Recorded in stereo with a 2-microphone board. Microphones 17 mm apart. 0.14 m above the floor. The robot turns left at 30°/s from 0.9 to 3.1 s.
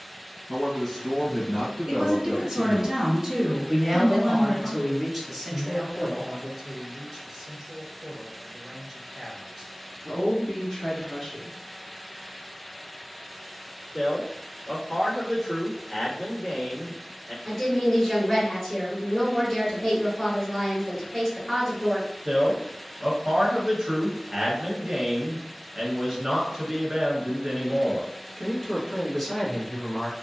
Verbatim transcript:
However, the storm had not It was a developed different sort of upstream. town, too, We now and they went wanted on until we reached the We central now went portal. on until we reached the central portal of the range of caverns. The old bee tread hushing. Still, a part of the truth had been gained. I did mean these young red hats here who no more dare to bait your father's lions than to face the odds of war. Still, a part of the truth had been gained and was not to be abandoned anymore. The Minotaur playing beside him, he remarked,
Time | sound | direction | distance
0.5 | a man speaking | straight behind | 1.9 m
1.9 | a woman speaking | 120° right | 1.9 m
3.7 | a man speaking | 15° right (ahead or behind) | 1.2 m
5.5 | a man speaking | 5° right (ahead or behind) | 1.3 m
10.1 | a woman speaking | 15° left (ahead or behind) | 1.7 m
13.9 | a man speaking | 20° left (ahead or behind) | 1.9 m
17.4 | a woman speaking | 20° left (ahead or behind) | 1.8 m
22.2 | a man speaking | 25° right (ahead or behind) | 1.4 m
28.4 | a man speaking | 15° left (ahead or behind) | 1.4 m